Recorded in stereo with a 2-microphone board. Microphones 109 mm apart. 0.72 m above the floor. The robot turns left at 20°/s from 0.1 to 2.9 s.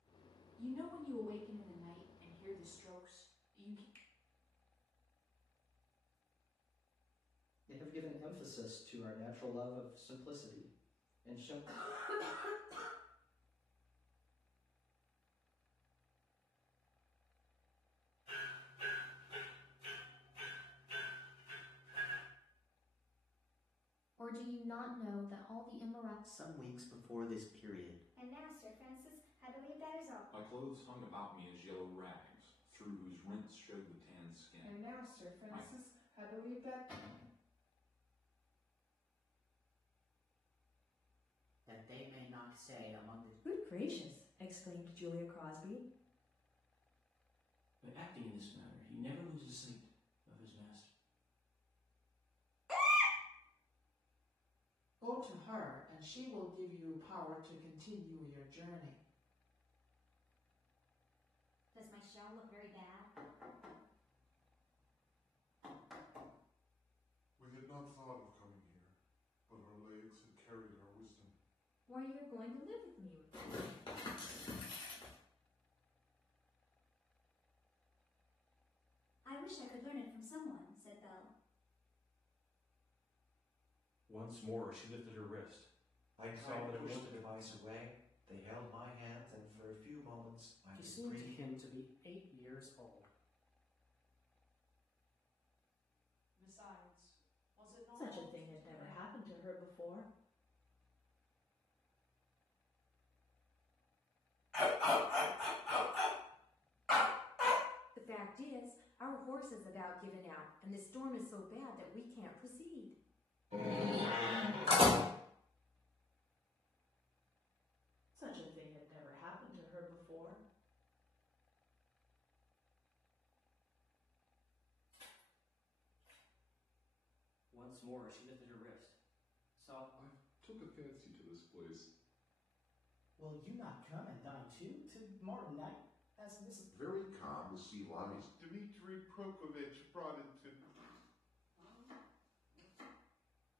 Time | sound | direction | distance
0.6 | a woman speaking | straight ahead | 1.7 m
4.0 | a finger snap | 20° left (ahead or behind) | 0.7 m
7.7 | a man speaking | 20° left (ahead or behind) | 0.9 m
11.7 | a cough | 35° right (ahead or behind) | 1.2 m
18.3 | hammering | 65° right (ahead or behind) | 1.2 m
24.2 | a woman speaking | 15° left (ahead or behind) | 0.5 m
26.2 | a man speaking | centre (ahead or behind) | 0.6 m
28.2 | a woman speaking | 15° right (ahead or behind) | 1.0 m
30.3 | a man speaking | 40° left (ahead or behind) | 1.5 m
34.6 | a woman speaking | 60° right (ahead or behind) | 1.5 m
36.9 | a cupboard door | 10° right (ahead or behind) | 1.7 m
41.7 | a man speaking | 30° right (ahead or behind) | 0.7 m
43.5 | a woman speaking | 15° left (ahead or behind) | 0.5 m
47.8 | a man speaking | 35° right (ahead or behind) | 1.3 m
52.7 | a baby crying | 5° right (ahead or behind) | 0.8 m
55.0 | a woman speaking | 40° right (ahead or behind) | 1.6 m
61.7 | a woman speaking | 30° right (ahead or behind) | 1.1 m
63.2 | knocking | centre (ahead or behind) | 0.7 m
67.4 | a man speaking | 25° left (ahead or behind) | 1.7 m
71.9 | a woman speaking | 5° left (ahead or behind) | 0.7 m
73.3 | tearing paper | 45° left (ahead or behind) | 0.8 m
79.2 | a woman speaking | 30° left (ahead or behind) | 1.0 m
84.1 | a man speaking | 5° right (ahead or behind) | 0.9 m
86.2 | a man speaking | 60° right (ahead or behind) | 1.1 m
90.8 | a man speaking | 30° left (ahead or behind) | 0.5 m
96.4 | a woman speaking | 20° right (ahead or behind) | 1.9 m
98.0 | a woman speaking | 30° left (ahead or behind) | 0.6 m
104.5 | a dog barking | centre (ahead or behind) | 1.4 m
108.0 | a woman speaking | 20° left (ahead or behind) | 0.6 m
113.5 | a door slam | 60° right (ahead or behind) | 0.8 m
118.2 | a woman speaking | 30° right (ahead or behind) | 1.4 m
124.9 | crushing | 60° right (ahead or behind) | 1.7 m
127.5 | a man speaking | 25° left (ahead or behind) | 0.8 m
130.0 | a man speaking | 5° left (ahead or behind) | 1.1 m
133.2 | a man speaking | 15° right (ahead or behind) | 1.3 m
136.7 | a man speaking | 40° left (ahead or behind) | 0.7 m
138.4 | a man speaking | 15° left (ahead or behind) | 0.7 m
140.6 | chopping | 65° right (ahead or behind) | 1.2 m